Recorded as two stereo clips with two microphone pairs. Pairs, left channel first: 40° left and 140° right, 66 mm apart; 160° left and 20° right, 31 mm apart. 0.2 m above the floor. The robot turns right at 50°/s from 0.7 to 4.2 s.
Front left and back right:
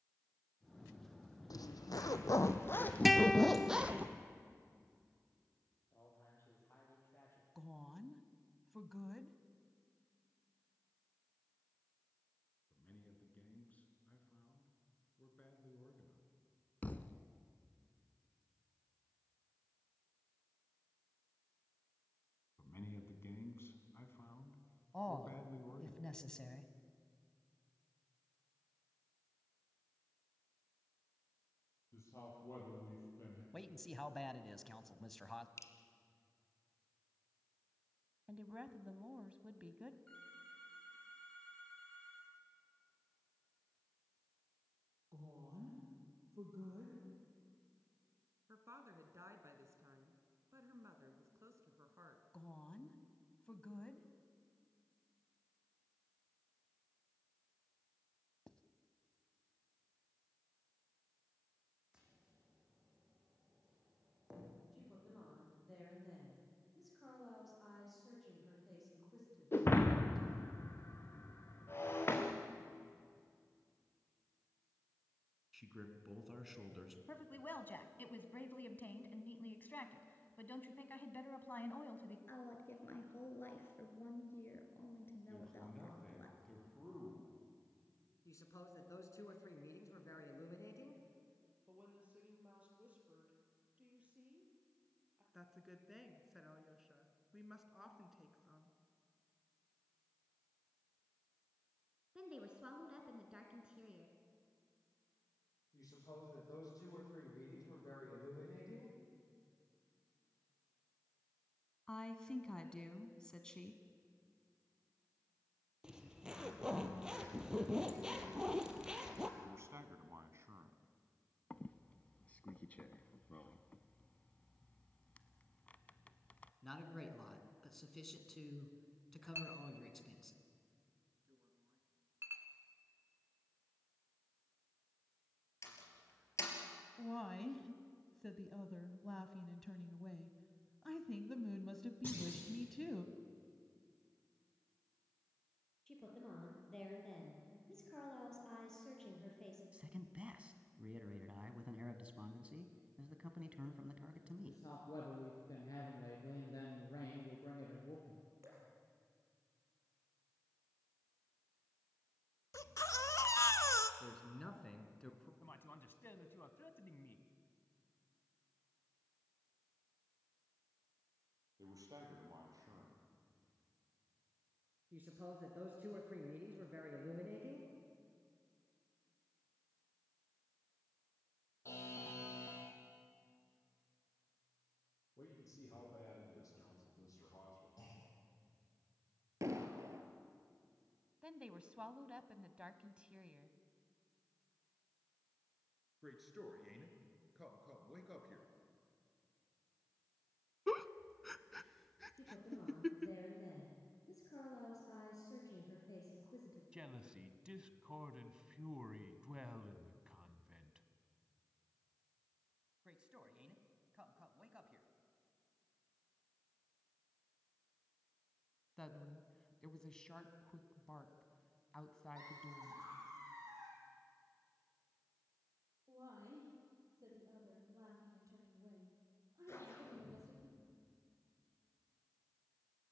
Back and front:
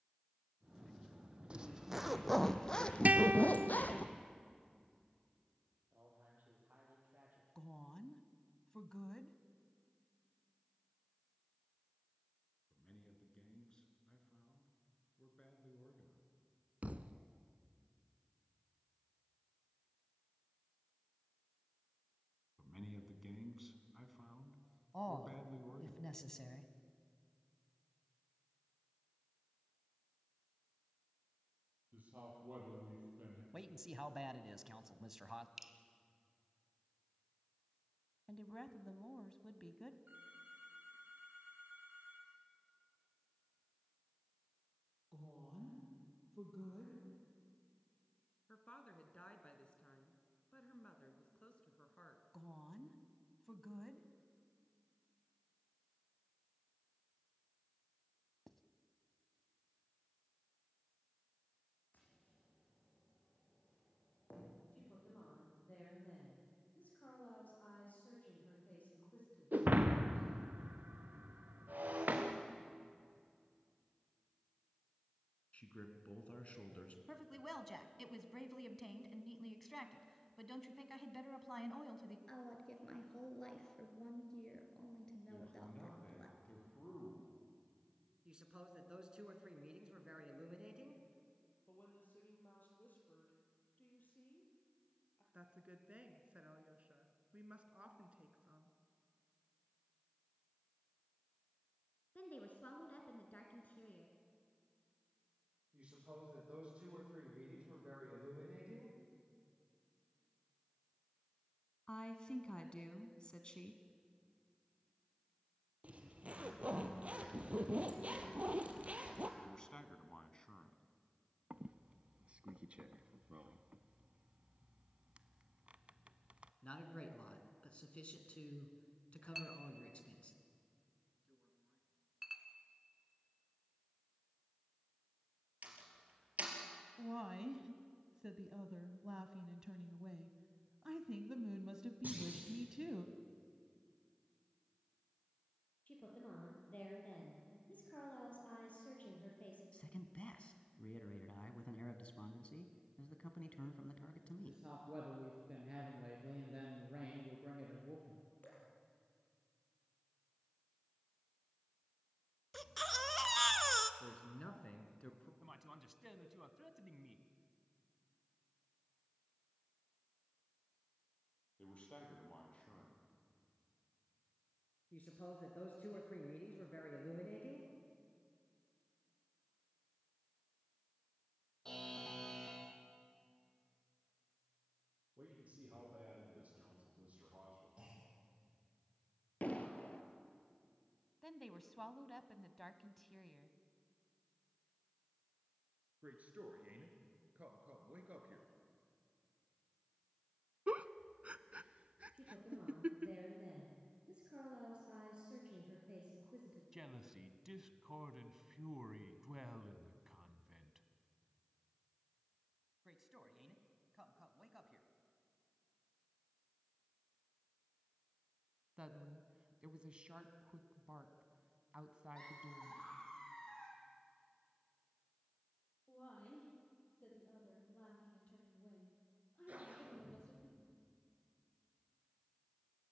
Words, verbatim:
Avalanche is highly tragic. Gone? For good? Many of the games I found were badly organized. Many of the games I found All, were badly organized. If necessary. This half weather we've been... Wait and see how bad it is, Council, Mister Hot. And a breath of the moors would be good. Gone? For good? Her father had died by this time, but her mother was close to her heart. Gone? For good? She put them on, there and then, Miss Carlyle's eyes searching her face inquisitively. She gripped both our shoulders. Perfectly well, Jack. It was bravely obtained and neatly extracted. But don't you think I had better apply an oil to the... Oh, I'd give my whole life for one year only to know There's about that black... to prove. Do you suppose that those two or three meetings were very illuminating? But when the Singing Mouse whispered, "Do you see?" "That's a good thing," said Alyosha. "We must often take some." Then they were swallowed up in the dark interior. Do you suppose that those two or three meetings were very illuminating? "I think I do," said she. They were staggered at my assurance. Squeaky chair, rolling. Not a great lot, but sufficient to to cover all your expenses. "Why," said the other, laughing and turning away, "I think the moon must have bewitched me too." She put them on, there and then, Miss Carlyle's eyes searching her face. "Second best," reiterated I with an air of despondency, as the company turned from the target to me. "This hot weather we've been having lately, and then the rain will bring it a whooping." There's nothing to pr- Am I to understand that you are threatening me? They were staggered at my assurance. Do you suppose that those two or three meetings were very illuminating? Wait and see how bad it is, counseled Mister Hospital. Then they were swallowed up in the dark interior. Great story, ain't it? Come, come, wake up here. She put them on, there and then, Miss Carlyle's eyes searching her face inquisitively. Jealousy, discord, and fury dwell in the convent. Great story, ain't it? Come, come, wake up here. Suddenly, there was a sharp, quick bark outside the door. "Why," said the other, laughing and turning away, "I think the moon must have been..."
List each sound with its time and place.
1.5 s a zipper: 30° left, 1.3 m; by 4.0 s 160° left, 1.3 m
3.0 s a guitar: 50° right, 0.6 m; by 3.7 s 20° right, 0.6 m
5.9 s a man speaking: 5° right, 7.5 m
7.5 s a woman speaking: 135° left, 1.0 m
12.7 s a man speaking: 100° left, 3 m
16.8 s a thud: 20° right, 0.9 m
22.6 s a man speaking: 60° left, 2 m
24.9 s a man speaking: 105° left, 1.3 m
31.9 s a man speaking: straight ahead, 5.5 m
33.5 s a man speaking: 35° right, 1.0 m
35.6 s dripping: 55° left, 1.3 m
38.3 s a woman speaking: 160° right, 1.1 m
40.1 s a phone ringing: 30° right, 4 m
45.1 s a woman speaking: 110° right, 5 m
48.5 s a woman speaking: 160° right, 2.5 m
52.3 s a woman speaking: 55° left, 1.3 m
58.5 s writing: 85° left, 0.7 m
61.9 s tapping: 145° left, 7 m
64.7 s a woman speaking: 130° left, 10 m
69.5 s breaking glass: 10° right, 2.5 m
75.5 s a man speaking: 135° left, 2.5 m
77.1 s a woman speaking: 75° left, 1.5 m
82.3 s a woman speaking: 90° left, 3 m
85.3 s a man speaking: 120° left, 5 m
88.2 s a man speaking: 35° left, 2.5 m
91.7 s a woman speaking: 155° left, 5.5 m
95.3 s a woman speaking: 55° right, 2.0 m
102.2 s a woman speaking: 150° left, 2 m
105.7 s a man speaking: 30° left, 9.5 m
111.9 s a woman speaking: 115° left, 1.4 m
115.8 s a zipper: 60° right, 2 m
119.4 s a man speaking: 145° right, 1.5 m
121.5 s a squeak: 15° right, 0.7 m
126.6 s a man speaking: 125° left, 2.5 m
129.3 s a clink: 105° right, 1.8 m
135.6 s a door slam: 5° left, 4 m
137.0 s a woman speaking: 35° right, 1.1 m
142.0 s a clunk: 15° right, 9.5 m
145.9 s a woman speaking: 125° left, 5.5 m
149.7 s a man speaking: 160° left, 1.4 m
154.5 s a man speaking: 40° left, 3 m
158.4 s dripping: 175° right, 4 m
162.5 s a baby crying: 70° left, 0.8 m
164.0 s a man speaking: 115° left, 2.5 m
165.4 s a man speaking: 50° left, 1.4 m
171.6 s a man speaking: 155° right, 4.5 m
174.9 s a man speaking: 160° left, 2.5 m
181.7 s a buzzer: 85° left, 3 m
185.2 s a man speaking: 20° left, 8.5 m
187.8 s a clunk: 35° left, 9 m
189.4 s an explosion: 170° right, 1.9 m
191.2 s a woman speaking: 110° right, 1.0 m
196.0 s a man speaking: 50° right, 3.5 m
200.7 s a giggle: 45° right, 0.7 m
202.1 s a woman speaking: 30° left, 3.5 m
206.7 s a man speaking: 75° right, 1.4 m
212.8 s a man speaking: 85° right, 1.7 m
218.8 s a woman speaking: 30° right, 1.6 m
222.2 s laughter: 140° right, 8.5 m
225.9 s a woman speaking: 170° right, 7.5 m
229.5 s a whoosh: straight ahead, 3.5 m